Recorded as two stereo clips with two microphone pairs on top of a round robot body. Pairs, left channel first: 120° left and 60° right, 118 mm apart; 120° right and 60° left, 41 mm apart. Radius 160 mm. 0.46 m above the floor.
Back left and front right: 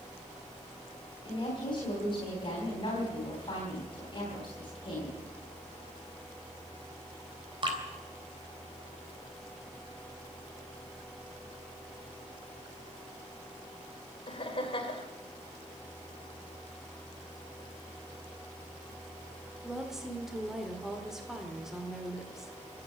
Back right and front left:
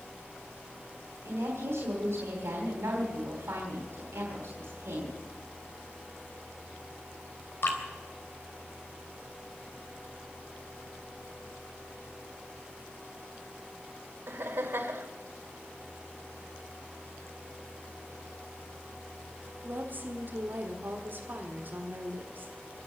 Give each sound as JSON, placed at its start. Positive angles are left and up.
{"t": 1.2, "sound": "a woman speaking", "azimuth_deg": 70, "distance_m": 3.5}
{"t": 7.6, "sound": "dripping", "azimuth_deg": -100, "distance_m": 3.5}
{"t": 14.3, "sound": "laughter", "azimuth_deg": 80, "distance_m": 2.5}
{"t": 19.6, "sound": "a woman speaking", "azimuth_deg": 25, "distance_m": 1.6}